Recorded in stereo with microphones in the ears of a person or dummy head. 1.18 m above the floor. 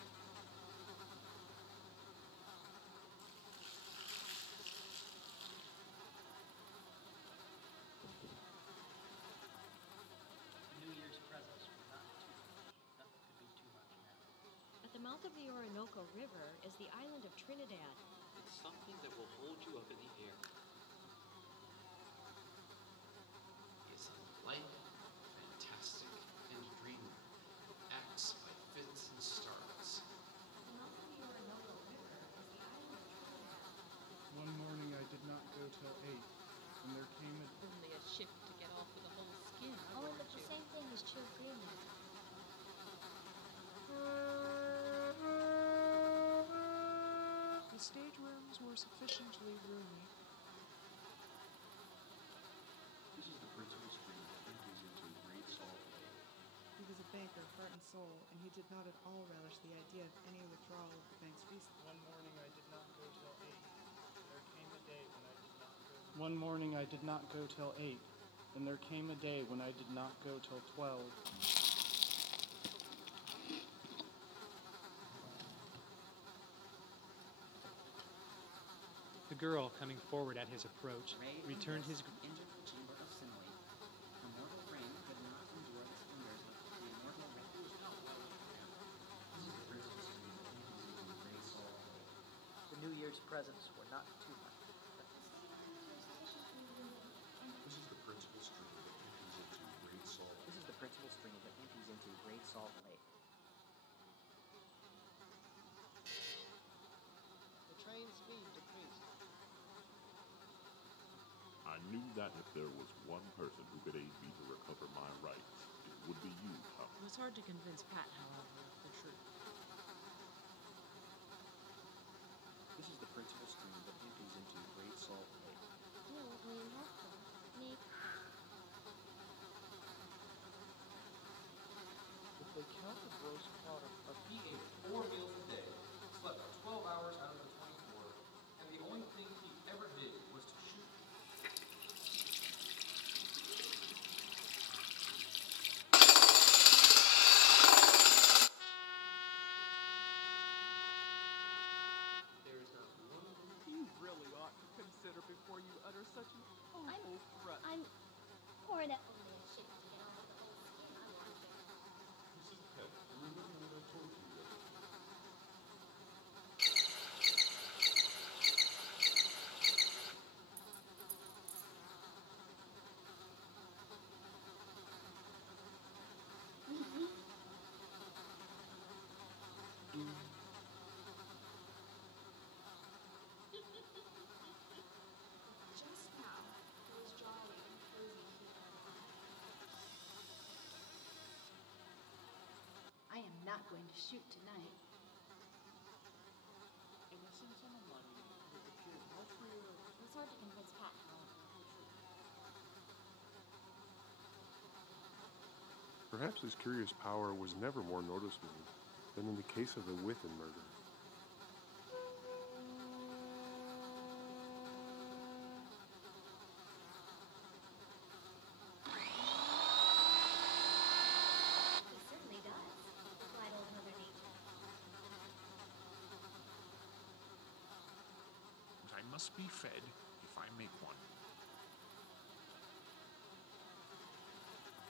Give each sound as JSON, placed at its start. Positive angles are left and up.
{"t": 3.2, "sound": "crumpling", "side_deg": -25, "distance_m": 10.0}
{"t": 8.0, "sound": "a thud", "side_deg": 30, "distance_m": 1.4}
{"t": 10.7, "sound": "a man speaking", "side_deg": -10, "distance_m": 7.0}
{"t": 14.8, "sound": "a woman speaking", "side_deg": 35, "distance_m": 1.2}
{"t": 18.4, "sound": "a man speaking", "side_deg": 30, "distance_m": 3.5}
{"t": 20.4, "sound": "tapping", "side_deg": -60, "distance_m": 3.5}
{"t": 23.8, "sound": "a man speaking", "side_deg": -80, "distance_m": 5.0}
{"t": 30.6, "sound": "a woman speaking", "side_deg": -35, "distance_m": 8.0}
{"t": 34.3, "sound": "a man speaking", "side_deg": -60, "distance_m": 1.3}
{"t": 37.6, "sound": "a woman speaking", "side_deg": -60, "distance_m": 1.2}
{"t": 39.9, "sound": "a woman speaking", "side_deg": -25, "distance_m": 1.4}
{"t": 43.9, "sound": "a flute", "side_deg": 65, "distance_m": 1.2}
{"t": 47.7, "sound": "a woman speaking", "side_deg": 75, "distance_m": 0.8}
{"t": 49.1, "sound": "dishes clattering", "side_deg": 60, "distance_m": 1.5}
{"t": 53.2, "sound": "a man speaking", "side_deg": -15, "distance_m": 7.5}
{"t": 56.8, "sound": "a woman speaking", "side_deg": -40, "distance_m": 1.0}
{"t": 61.8, "sound": "a man speaking", "side_deg": 0, "distance_m": 4.5}
{"t": 66.1, "sound": "a man speaking", "side_deg": -20, "distance_m": 0.9}
{"t": 71.2, "sound": "chewing", "side_deg": 45, "distance_m": 0.9}
{"t": 75.0, "sound": "a drawer", "side_deg": -20, "distance_m": 4.5}
{"t": 79.3, "sound": "a man speaking", "side_deg": -10, "distance_m": 0.5}
{"t": 81.1, "sound": "a man speaking", "side_deg": -70, "distance_m": 2.5}
{"t": 87.5, "sound": "a man speaking", "side_deg": -55, "distance_m": 3.5}
{"t": 89.3, "sound": "a man speaking", "side_deg": -60, "distance_m": 8.0}
{"t": 92.7, "sound": "a man speaking", "side_deg": 25, "distance_m": 1.4}
{"t": 95.1, "sound": "a woman speaking", "side_deg": -70, "distance_m": 7.5}
{"t": 97.6, "sound": "a man speaking", "side_deg": -60, "distance_m": 4.0}
{"t": 100.5, "sound": "a man speaking", "side_deg": 15, "distance_m": 1.8}
{"t": 106.0, "sound": "a buzzer", "side_deg": -75, "distance_m": 10.0}
{"t": 107.7, "sound": "a man speaking", "side_deg": 25, "distance_m": 2.0}
{"t": 111.7, "sound": "a man speaking", "side_deg": 50, "distance_m": 0.9}
{"t": 117.0, "sound": "a woman speaking", "side_deg": -50, "distance_m": 0.7}
{"t": 122.8, "sound": "a man speaking", "side_deg": -35, "distance_m": 1.6}
{"t": 126.0, "sound": "a woman speaking", "side_deg": -30, "distance_m": 1.2}
{"t": 127.9, "sound": "breathing", "side_deg": -55, "distance_m": 8.5}
{"t": 132.4, "sound": "a woman speaking", "side_deg": 25, "distance_m": 1.3}
{"t": 134.3, "sound": "a man speaking", "side_deg": 25, "distance_m": 9.5}
{"t": 141.0, "sound": "a running tap", "side_deg": 75, "distance_m": 1.9}
{"t": 145.9, "sound": "hammering", "side_deg": 75, "distance_m": 0.7}
{"t": 148.6, "sound": "a trumpet", "side_deg": 75, "distance_m": 2.5}
{"t": 152.3, "sound": "a man speaking", "side_deg": -40, "distance_m": 5.0}
{"t": 153.7, "sound": "a woman speaking", "side_deg": 15, "distance_m": 0.6}
{"t": 156.9, "sound": "a woman speaking", "side_deg": 35, "distance_m": 0.6}
{"t": 159.1, "sound": "a woman speaking", "side_deg": -55, "distance_m": 4.0}
{"t": 162.3, "sound": "a man speaking", "side_deg": -25, "distance_m": 4.5}
{"t": 166.6, "sound": "an alarm", "side_deg": 0, "distance_m": 5.0}
{"t": 170.6, "sound": "keys jangling", "side_deg": -55, "distance_m": 4.0}
{"t": 176.7, "sound": "a child speaking", "side_deg": -60, "distance_m": 0.9}
{"t": 179.9, "sound": "a piano", "side_deg": -35, "distance_m": 1.0}
{"t": 183.5, "sound": "laughter", "side_deg": 5, "distance_m": 3.0}
{"t": 185.5, "sound": "a woman speaking", "side_deg": -80, "distance_m": 3.5}
{"t": 189.7, "sound": "a camera shutter", "side_deg": -60, "distance_m": 3.5}
{"t": 193.1, "sound": "a woman speaking", "side_deg": 70, "distance_m": 2.5}
{"t": 197.1, "sound": "a woman speaking", "side_deg": 40, "distance_m": 3.5}
{"t": 200.0, "sound": "a woman speaking", "side_deg": 30, "distance_m": 3.5}
{"t": 206.1, "sound": "a man speaking", "side_deg": 20, "distance_m": 0.5}
{"t": 211.9, "sound": "a flute", "side_deg": 25, "distance_m": 0.8}
{"t": 218.8, "sound": "a blender", "side_deg": -50, "distance_m": 0.6}
{"t": 221.9, "sound": "a woman speaking", "side_deg": -50, "distance_m": 5.0}
{"t": 228.8, "sound": "a man speaking", "side_deg": 75, "distance_m": 1.0}